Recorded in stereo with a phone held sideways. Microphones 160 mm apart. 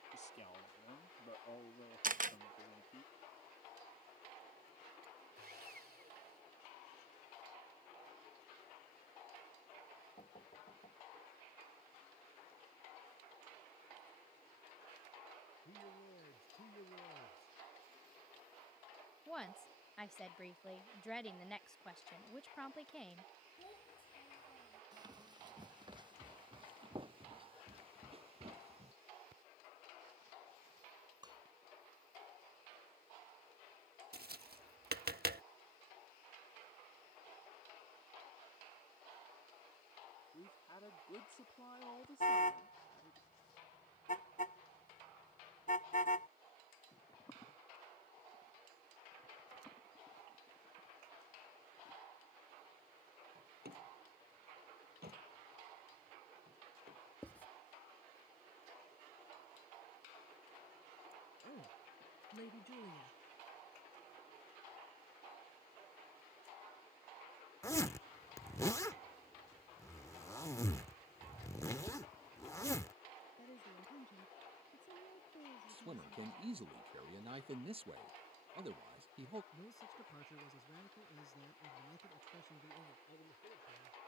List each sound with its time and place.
0.1 s a man speaking: 45° left (ahead or behind)
2.0 s a camera shutter: 60° right (ahead or behind)
5.4 s sawing: 70° right (ahead or behind)
10.2 s knocking: 45° left (ahead or behind)
15.7 s a man speaking: 85° left
19.3 s a woman speaking: 5° left (ahead or behind)
23.6 s a child speaking: 35° left (ahead or behind)
24.9 s running footsteps: 25° right (ahead or behind); by 28.9 s 40° right (ahead or behind)
31.2 s dishes clattering: 25° right (ahead or behind)
34.1 s tapping: 75° right (ahead or behind)
40.3 s a woman speaking: 30° left (ahead or behind)
42.2 s a car horn: 55° left (ahead or behind)
46.9 s footsteps: 25° left (ahead or behind); by 52.0 s 10° right (ahead or behind)
53.4 s a door slam: 80° right
57.2 s writing: 10° left (ahead or behind)
61.4 s a woman speaking: 85° left
67.6 s a zipper: 20° left (ahead or behind)
73.4 s a woman speaking: 50° left (ahead or behind)
75.7 s a man speaking: 35° right (ahead or behind)
79.5 s a man speaking: 20° left (ahead or behind)
83.1 s a man speaking: 65° left (ahead or behind)